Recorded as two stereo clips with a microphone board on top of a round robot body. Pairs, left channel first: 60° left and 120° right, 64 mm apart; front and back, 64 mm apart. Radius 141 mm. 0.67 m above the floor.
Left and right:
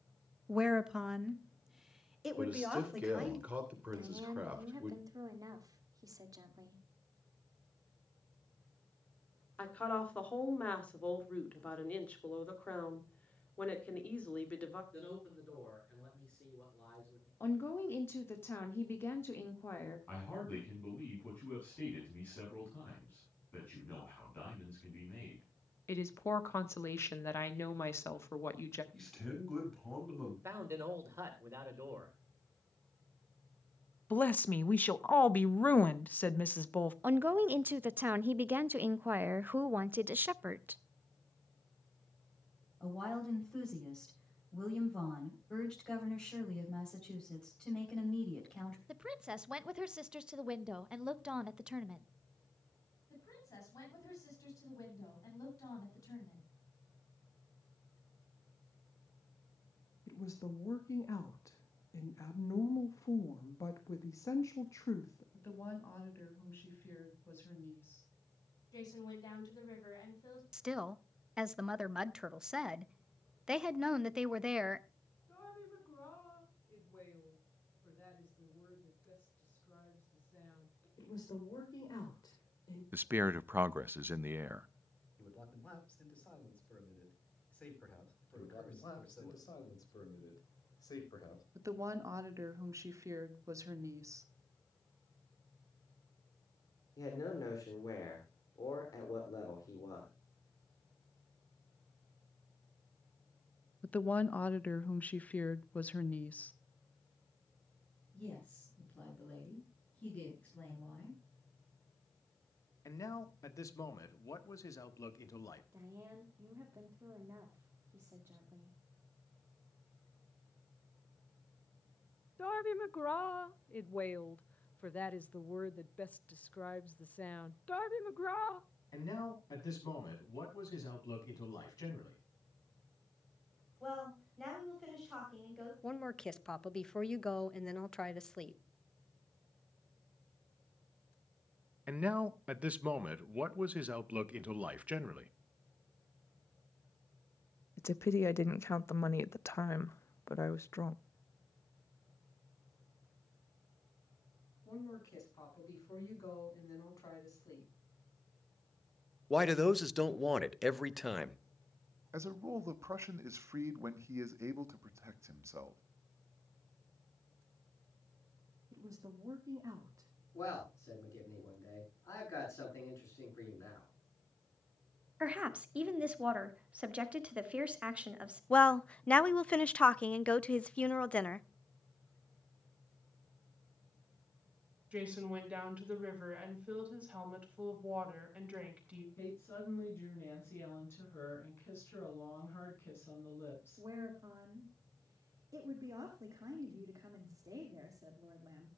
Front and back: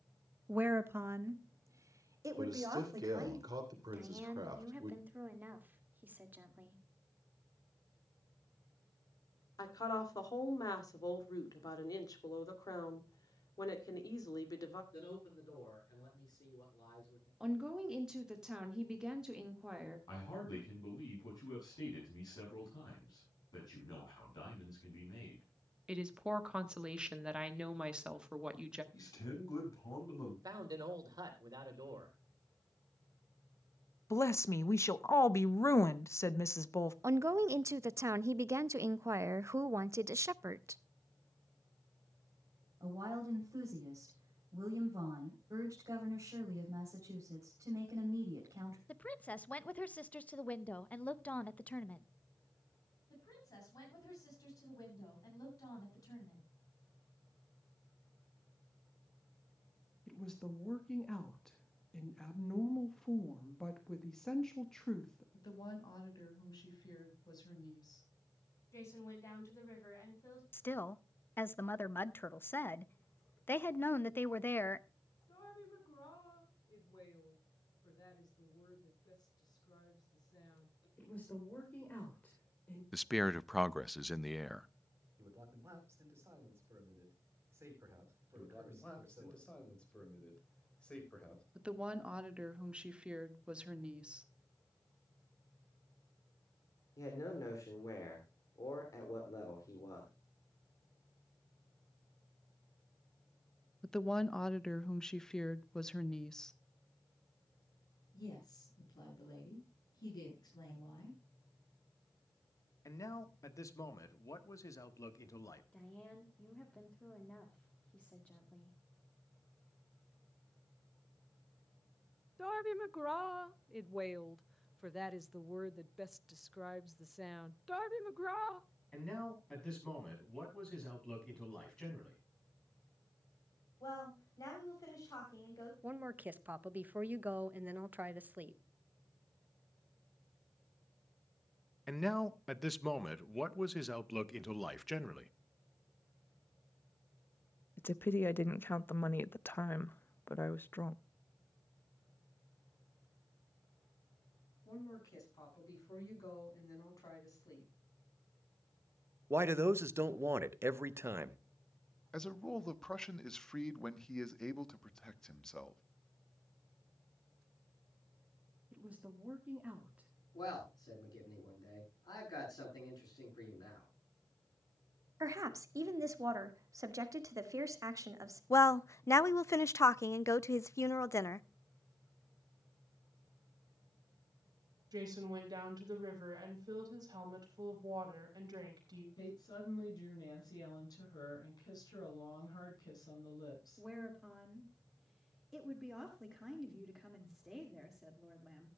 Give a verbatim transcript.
Whereupon, "It But would a be stiff awfully gale kind." caught the prince's Diane, craft. you have Would... been through enough, he said gently. I cut off the whole mass of old root about an inch below the crown, when it can easily be divided. Then open the door and let me see what lies within. On going into the town, he began to inquire, I hardly can believe what you have stated to me several times, that you know how diamonds can be made. It is poor consolation that I know myself for what you just... He's ten good pond them. Found an old hut without a door. Bless me, we shall all be ruined, said Missus Bull. On going into the town, he began to inquire who wanted a shepherd. A wild enthusiast, William Vaughan, urged Governor Shirley of Massachusetts to make an immediate counter. The princess went with her sisters to the window and looked on at the tournament. The princess went with her sisters to the window and looked on at the tournament. It was the working out in abnormal form, but with essential truth. The one auditor whom she feared was her niece. Jason went down to the river and filled... Still, as the mother mud turtle said, they had known that they were there. Darby McGraw, it wailed, for that is the word that best describes the sound. It was the working out. In... The spirit of progress is in the air. He would let them lapse into silence for a minute, save perhaps for a lapse into silence for a minute. Safe, perhaps. But the one auditor whom she feared was her niece. He had no notion where or at what level he was. But the one auditor whom she feared was her niece. Yes, replied the lady. He did explain why. And now, at this moment, what was his outlook into life? Diane, you have been through enough, he said gently. Darby McGraw, it wailed, for that is the word that best describes the sound. Darby McGraw! And now, at this moment, what was his outlook into life generally? Well, now we will finish talking and go... One more kiss, Papa, before you go, and then I'll try to sleep. And now, at this moment, what was his outlook into life generally? It's a pity I didn't count the money at the time, but I was drunk. One more kiss, Papa, before you go, and then I'll try to sleep. Why do those as don't want it every time? As a rule, the Prussian is freed when he is able to protect himself. It was the working out. Well, said McGivney one day, I've got something interesting for you now. Perhaps even this water, subjected to the fierce action of... Well, now we will finish talking and go to his funeral dinner. Jason went down to the river and filled his helmet full of water and drank deep. Kate suddenly drew Nancy Ellen to her and kissed her a long, hard kiss on the lips. Whereupon, "It would be awfully kind of you to come and stay there," said Lord Lamb.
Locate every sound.
0.5 s a woman speaking: straight behind, 1.1 m; by 3.4 s 155° left, 3 m
2.4 s a man speaking: 170° left, 3 m
3.9 s a woman speaking: 120° right, 2 m
9.6 s a woman speaking: 10° right, 2.5 m
14.9 s a man speaking: 15° right, 10 m
17.4 s a woman speaking: 105° left, 1.6 m
20.1 s a man speaking: 5° right, 7 m
25.9 s a woman speaking: 105° left, 1.3 m
28.9 s a man speaking: 25° right, 6 m
30.4 s a man speaking: 170° right, 3.5 m
34.1 s a woman speaking: 10° left, 0.8 m
37.0 s a woman speaking: 170° right, 0.6 m
42.8 s a woman speaking: 140° left, 3.5 m
48.9 s a woman speaking: 55° right, 0.8 m
53.1 s a woman speaking: 25° left, 7 m
60.1 s a woman speaking: 80° left, 1.2 m
65.3 s a woman speaking: 5° left, 5 m
68.7 s a woman speaking: 45° left, 6.5 m
70.5 s a woman speaking: 45° right, 0.7 m
75.3 s a woman speaking: straight ahead, 9 m
81.0 s a woman speaking: 70° left, 3 m
82.9 s a man speaking: 90° right, 0.6 m
85.2 s a man speaking: 130° left, 5.5 m
88.3 s a man speaking: 75° left, 4 m
91.5 s a woman speaking: 110° right, 1.5 m
97.0 s a man speaking: 30° left, 2.5 m
103.8 s a woman speaking: 70° left, 0.7 m
108.1 s a woman speaking: 10° right, 9 m
112.8 s a man speaking: 30° left, 1.4 m
115.7 s a woman speaking: 70° right, 2.0 m
122.4 s a woman speaking: 95° left, 0.7 m
128.9 s a man speaking: 80° left, 7 m
133.8 s a woman speaking: 25° right, 4 m
135.8 s a woman speaking: 135° left, 0.8 m
141.9 s a man speaking: 90° right, 0.8 m
147.8 s a woman speaking: 40° left, 0.6 m
154.7 s a woman speaking: 30° left, 7.5 m
159.3 s a man speaking: 150° left, 0.8 m
162.1 s a man speaking: 80° right, 1.0 m
168.7 s a woman speaking: 115° right, 1.5 m
170.3 s a man speaking: 15° left, 10 m
175.2 s a woman speaking: 170° left, 1.6 m
178.5 s a woman speaking: 5° right, 0.5 m
184.9 s a woman speaking: 170° left, 4.5 m
189.2 s a woman speaking: 5° left, 9 m
193.8 s a woman speaking: 90° right, 2 m